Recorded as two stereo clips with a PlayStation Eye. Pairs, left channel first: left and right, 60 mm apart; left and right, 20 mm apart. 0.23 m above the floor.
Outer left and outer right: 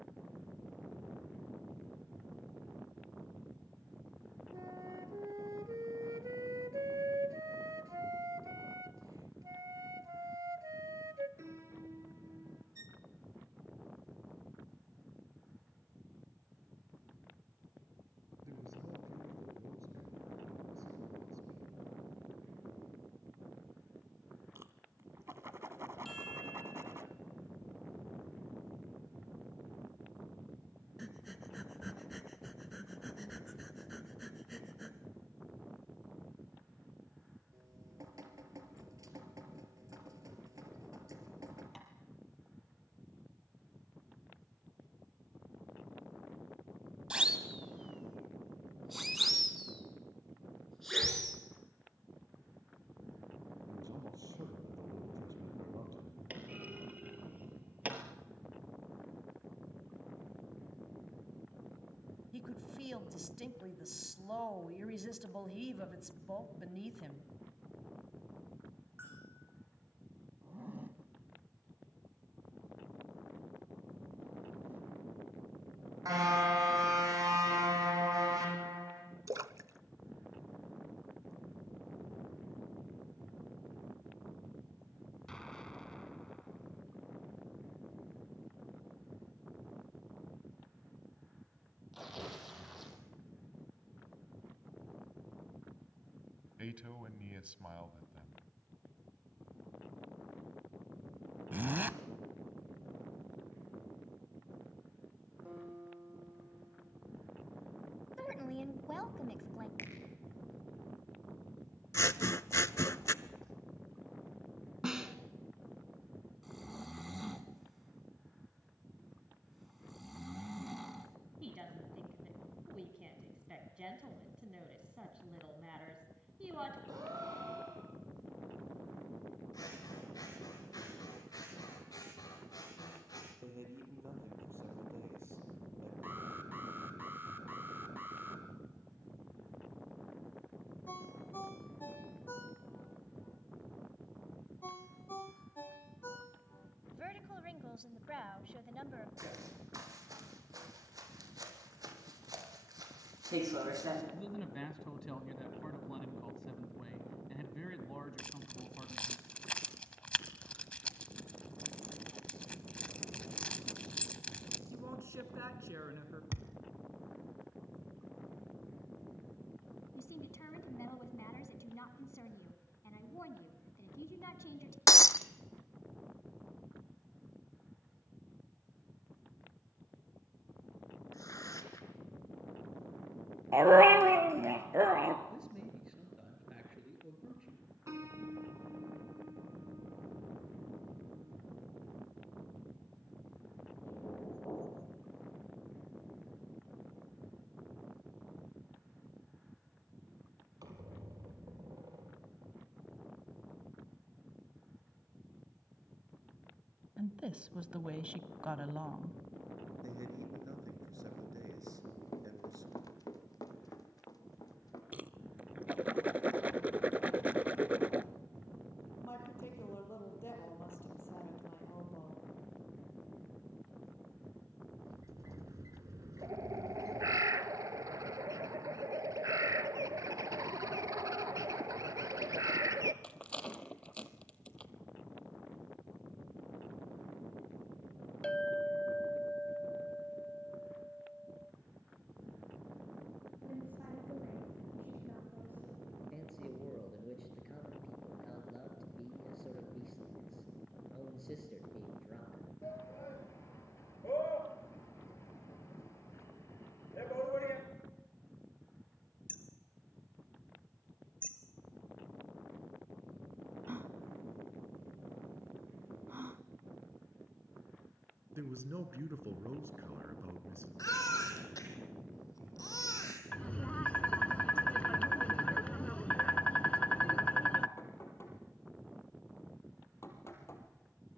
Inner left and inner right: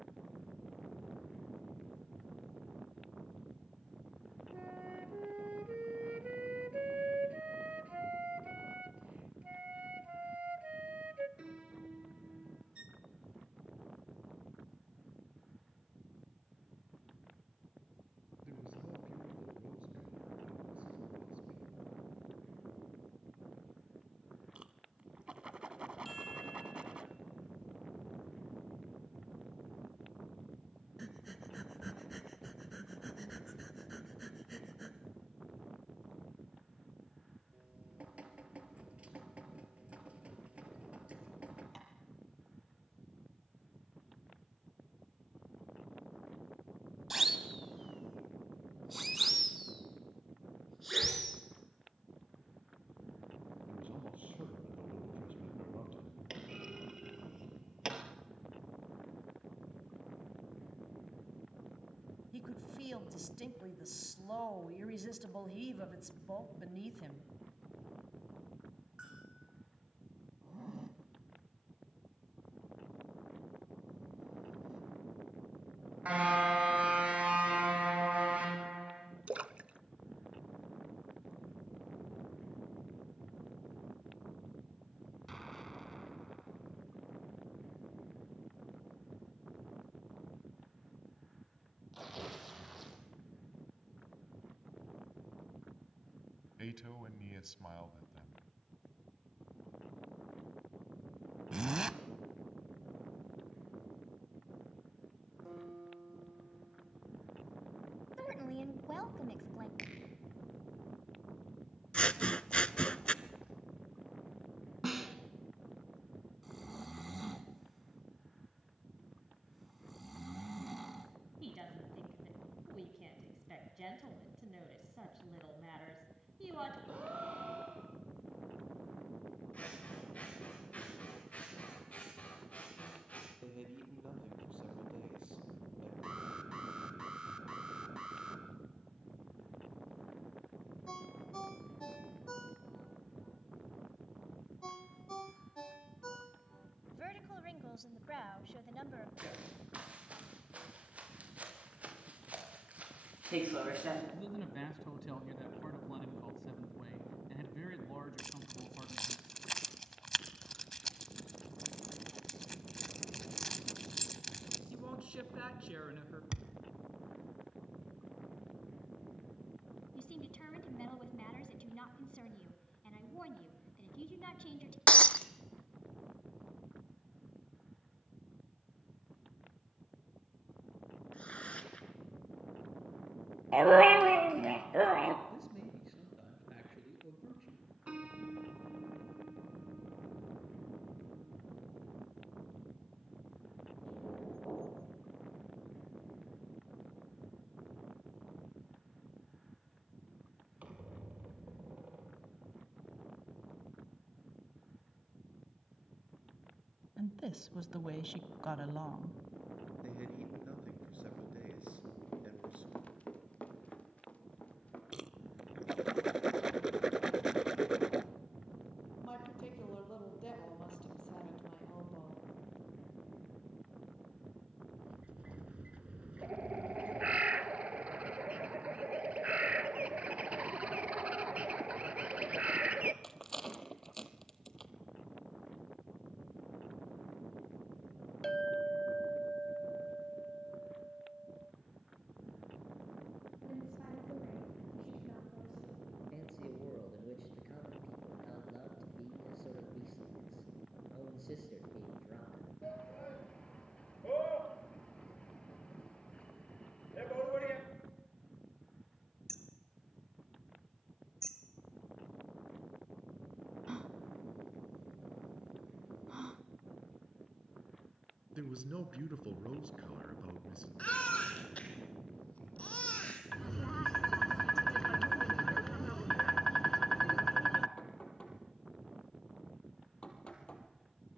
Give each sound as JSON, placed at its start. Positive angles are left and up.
{"t": 4.5, "sound": "a flute", "side_deg": -85, "distance_m": 1.0}
{"t": 11.4, "sound": "a piano", "side_deg": -50, "distance_m": 4.0}
{"t": 12.8, "sound": "a violin", "side_deg": -60, "distance_m": 1.2}
{"t": 18.4, "sound": "a man speaking", "side_deg": -65, "distance_m": 4.5}
{"t": 24.6, "sound": "a whoosh", "side_deg": -50, "distance_m": 1.3}
{"t": 26.1, "sound": "a chime", "side_deg": 5, "distance_m": 7.0}
{"t": 31.0, "sound": "breathing", "side_deg": 0, "distance_m": 2.0}
{"t": 37.5, "sound": "dripping", "side_deg": -65, "distance_m": 3.5}
{"t": 41.8, "sound": "tapping", "side_deg": 0, "distance_m": 5.5}
{"t": 47.1, "sound": "a siren", "side_deg": -15, "distance_m": 2.0}
{"t": 53.7, "sound": "a man speaking", "side_deg": -80, "distance_m": 6.0}
{"t": 56.3, "sound": "a clunk", "side_deg": -25, "distance_m": 3.0}
{"t": 62.3, "sound": "a woman speaking", "side_deg": -5, "distance_m": 1.6}
{"t": 69.0, "sound": "a bell", "side_deg": -40, "distance_m": 9.5}
{"t": 70.4, "sound": "a zipper", "side_deg": -30, "distance_m": 0.8}
{"t": 76.0, "sound": "a car horn", "side_deg": -80, "distance_m": 7.0}
{"t": 79.3, "sound": "a splash", "side_deg": -70, "distance_m": 0.6}
{"t": 85.3, "sound": "an explosion", "side_deg": 10, "distance_m": 1.9}
{"t": 91.9, "sound": "tearing paper", "side_deg": -5, "distance_m": 4.5}
{"t": 96.6, "sound": "a man speaking", "side_deg": -20, "distance_m": 1.1}
{"t": 101.5, "sound": "a zipper", "side_deg": -35, "distance_m": 0.9}
{"t": 105.5, "sound": "a guitar", "side_deg": -25, "distance_m": 7.0}
{"t": 108.2, "sound": "a woman speaking", "side_deg": 0, "distance_m": 1.1}
{"t": 109.8, "sound": "a finger snap", "side_deg": 40, "distance_m": 4.5}
{"t": 111.9, "sound": "scissors", "side_deg": 55, "distance_m": 0.6}
{"t": 113.2, "sound": "a toilet flushing", "side_deg": -80, "distance_m": 9.0}
{"t": 114.8, "sound": "a snare drum", "side_deg": -10, "distance_m": 2.0}
{"t": 116.4, "sound": "snoring", "side_deg": 0, "distance_m": 2.0}
{"t": 121.4, "sound": "a woman speaking", "side_deg": -15, "distance_m": 2.5}
{"t": 126.9, "sound": "a gasp", "side_deg": -80, "distance_m": 9.5}
{"t": 129.5, "sound": "scissors", "side_deg": 85, "distance_m": 8.5}
{"t": 133.4, "sound": "a man speaking", "side_deg": -45, "distance_m": 6.5}
{"t": 136.0, "sound": "an alarm", "side_deg": -35, "distance_m": 2.5}
{"t": 140.9, "sound": "a ringtone", "side_deg": 35, "distance_m": 5.0}
{"t": 146.9, "sound": "a woman speaking", "side_deg": -20, "distance_m": 1.0}
{"t": 149.2, "sound": "footsteps", "side_deg": -65, "distance_m": 7.0}
{"t": 154.1, "sound": "a man speaking", "side_deg": 10, "distance_m": 1.4}
{"t": 158.2, "sound": "keys jangling", "side_deg": 20, "distance_m": 1.1}
{"t": 164.7, "sound": "a man speaking", "side_deg": -50, "distance_m": 3.0}
{"t": 166.3, "sound": "a thud", "side_deg": -45, "distance_m": 0.7}
{"t": 169.9, "sound": "a woman speaking", "side_deg": 55, "distance_m": 2.5}
{"t": 174.9, "sound": "breaking glass", "side_deg": 65, "distance_m": 0.9}
{"t": 181.1, "sound": "tearing paper", "side_deg": 65, "distance_m": 3.5}
{"t": 183.5, "sound": "a dog barking", "side_deg": -50, "distance_m": 1.9}
{"t": 185.2, "sound": "a man speaking", "side_deg": -15, "distance_m": 4.5}
{"t": 187.9, "sound": "a piano", "side_deg": -55, "distance_m": 2.5}
{"t": 193.8, "sound": "knocking", "side_deg": 40, "distance_m": 6.0}
{"t": 200.6, "sound": "a squeak", "side_deg": -80, "distance_m": 3.5}
{"t": 207.0, "sound": "a woman speaking", "side_deg": -20, "distance_m": 1.0}
{"t": 209.8, "sound": "a man speaking", "side_deg": -70, "distance_m": 4.0}
{"t": 211.7, "sound": "running footsteps", "side_deg": 70, "distance_m": 2.0}
{"t": 214.9, "sound": "a whoosh", "side_deg": -25, "distance_m": 0.5}
{"t": 219.0, "sound": "a woman speaking", "side_deg": 40, "distance_m": 7.5}
{"t": 224.9, "sound": "a sliding door", "side_deg": -70, "distance_m": 0.6}
{"t": 226.2, "sound": "a bird", "side_deg": -70, "distance_m": 1.0}
{"t": 233.0, "sound": "a rattle", "side_deg": 20, "distance_m": 1.2}
{"t": 238.2, "sound": "a clink", "side_deg": 15, "distance_m": 0.5}
{"t": 243.4, "sound": "a woman speaking", "side_deg": -35, "distance_m": 5.0}
{"t": 246.1, "sound": "a man speaking", "side_deg": 0, "distance_m": 4.0}
{"t": 252.6, "sound": "a shout", "side_deg": 50, "distance_m": 4.5}
{"t": 259.3, "sound": "hammering", "side_deg": 20, "distance_m": 2.5}
{"t": 263.7, "sound": "a gasp", "side_deg": -40, "distance_m": 1.2}
{"t": 268.3, "sound": "a man speaking", "side_deg": -45, "distance_m": 2.5}
{"t": 270.8, "sound": "a baby crying", "side_deg": 65, "distance_m": 3.5}
{"t": 273.3, "sound": "tapping", "side_deg": 20, "distance_m": 1.0}
{"t": 277.8, "sound": "knocking", "side_deg": 50, "distance_m": 4.5}